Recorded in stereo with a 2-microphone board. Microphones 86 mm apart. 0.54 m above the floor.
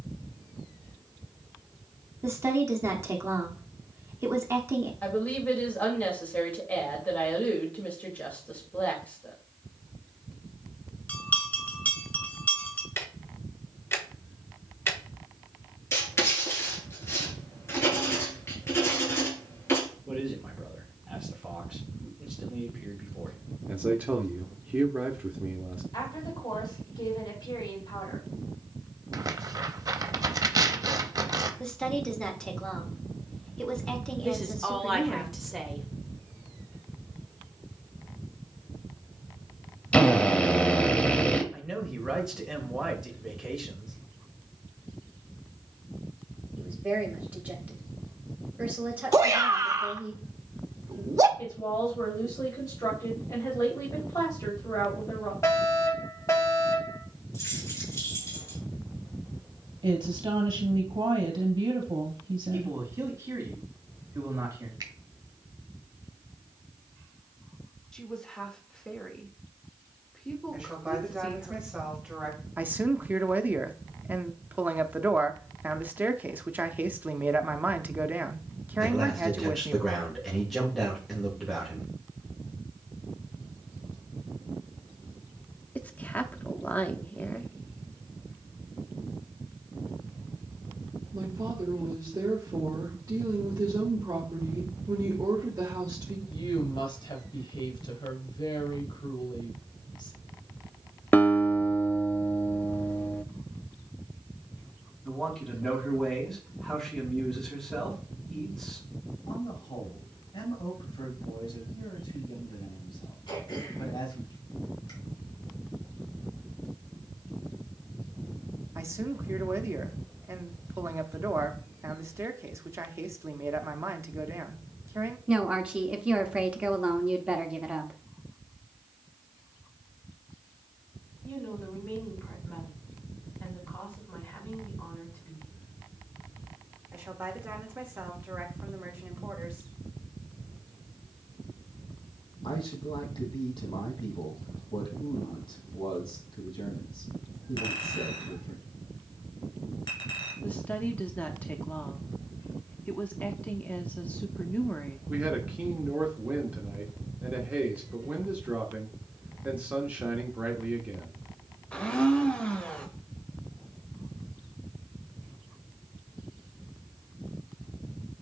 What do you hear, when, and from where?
2.2 s a woman speaking: 30° right (ahead or behind), 1.3 m
5.0 s a woman speaking: 20° left (ahead or behind), 2.5 m
11.1 s a bell: 20° left (ahead or behind), 0.9 m
13.0 s ticking: 30° left (ahead or behind), 0.9 m
15.9 s writing: 35° left (ahead or behind), 4 m
20.1 s a man speaking: 10° right (ahead or behind), 1.5 m
23.7 s a man speaking: 20° right (ahead or behind), 0.8 m
25.9 s a woman speaking: 65° left (ahead or behind), 4 m
29.1 s tearing paper: 45° right (ahead or behind), 0.7 m
31.6 s a woman speaking: 10° left (ahead or behind), 1.9 m
34.2 s a woman speaking: centre (ahead or behind), 1.8 m
39.9 s a drill: 15° left (ahead or behind), 1.2 m
41.5 s a man speaking: 5° right (ahead or behind), 1.9 m
46.6 s a woman speaking: 20° right (ahead or behind), 2.5 m
49.1 s a shout: 40° right (ahead or behind), 1.1 m
51.4 s a woman speaking: 45° left (ahead or behind), 3 m
55.4 s a fire alarm: 35° left (ahead or behind), 4.5 m
57.3 s keys jangling: 35° left (ahead or behind), 4 m
59.8 s a woman speaking: 70° right (ahead or behind), 2.5 m
62.5 s a man speaking: 40° right (ahead or behind), 4 m
64.8 s a finger snap: 55° right (ahead or behind), 1.3 m
67.9 s a woman speaking: 10° left (ahead or behind), 1.5 m
70.5 s a woman speaking: 10° right (ahead or behind), 2.5 m
72.6 s a man speaking: 20° right (ahead or behind), 0.6 m
78.8 s a man speaking: centre (ahead or behind), 2 m
85.8 s a woman speaking: 20° left (ahead or behind), 0.8 m
91.1 s a woman speaking: 45° right (ahead or behind), 2.0 m
96.3 s a woman speaking: 65° left (ahead or behind), 2 m
101.1 s a guitar: 20° left (ahead or behind), 0.5 m
105.0 s a man speaking: 5° left (ahead or behind), 3.5 m
109.3 s a man speaking: 70° left (ahead or behind), 3.5 m
113.3 s throat clearing: 65° left (ahead or behind), 4 m
118.8 s a man speaking: 35° right (ahead or behind), 0.9 m
125.3 s a woman speaking: 15° right (ahead or behind), 1.1 m
131.2 s a woman speaking: 25° left (ahead or behind), 4 m
136.9 s a woman speaking: 25° right (ahead or behind), 1.8 m
142.4 s a man speaking: 80° left, 4.5 m
147.6 s a clink: 80° left, 2.5 m
150.4 s a woman speaking: 20° left (ahead or behind), 0.6 m
155.1 s a man speaking: 20° right (ahead or behind), 1.1 m
161.7 s a blender: 15° left (ahead or behind), 1.3 m